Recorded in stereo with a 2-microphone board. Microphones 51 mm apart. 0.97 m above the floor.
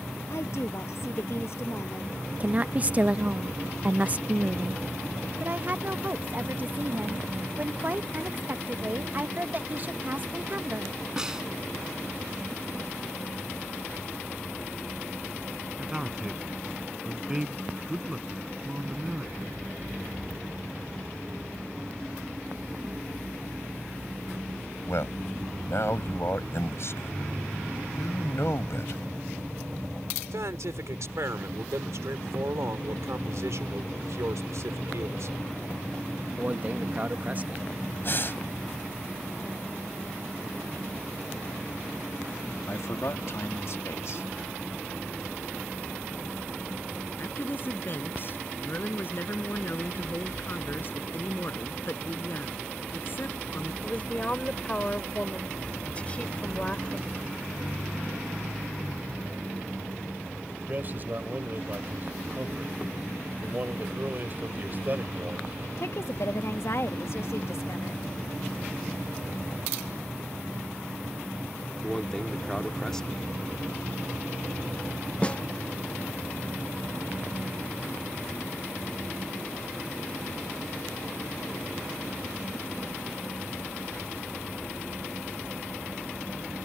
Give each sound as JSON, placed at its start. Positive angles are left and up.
{"t": 0.3, "sound": "a woman speaking", "side_deg": 60}
{"t": 2.4, "sound": "a woman speaking", "side_deg": -30}
{"t": 5.4, "sound": "a woman speaking", "side_deg": -35}
{"t": 11.2, "sound": "a snare drum", "side_deg": -15}
{"t": 15.8, "sound": "a man speaking", "side_deg": -15}
{"t": 24.8, "sound": "a man speaking", "side_deg": 55}
{"t": 30.3, "sound": "a man speaking", "side_deg": -70}
{"t": 36.4, "sound": "a man speaking", "side_deg": -35}
{"t": 38.0, "sound": "breathing", "side_deg": 50}
{"t": 42.7, "sound": "a man speaking", "side_deg": 60}
{"t": 47.2, "sound": "a woman speaking", "side_deg": 45}
{"t": 53.8, "sound": "a woman speaking", "side_deg": 25}
{"t": 60.7, "sound": "a man speaking", "side_deg": -40}
{"t": 65.8, "sound": "a woman speaking", "side_deg": 60}
{"t": 71.8, "sound": "a man speaking", "side_deg": 10}
{"t": 75.2, "sound": "a snare drum", "side_deg": 25}